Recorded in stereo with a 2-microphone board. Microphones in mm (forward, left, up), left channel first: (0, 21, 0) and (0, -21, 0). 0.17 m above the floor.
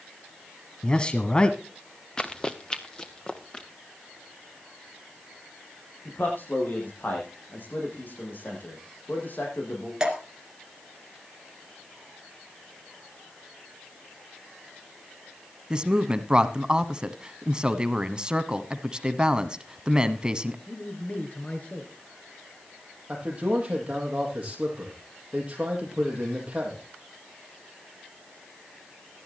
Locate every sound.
0.8 s a man speaking: 25° left (ahead or behind), 1.1 m
2.2 s running footsteps: 20° left (ahead or behind), 1.0 m
6.0 s a man speaking: 50° left (ahead or behind), 8 m
10.0 s dripping: 20° right (ahead or behind), 2.5 m
15.7 s a woman speaking: 20° right (ahead or behind), 1.1 m
20.7 s a man speaking: 35° left (ahead or behind), 3.5 m
23.1 s a man speaking: 25° right (ahead or behind), 5.5 m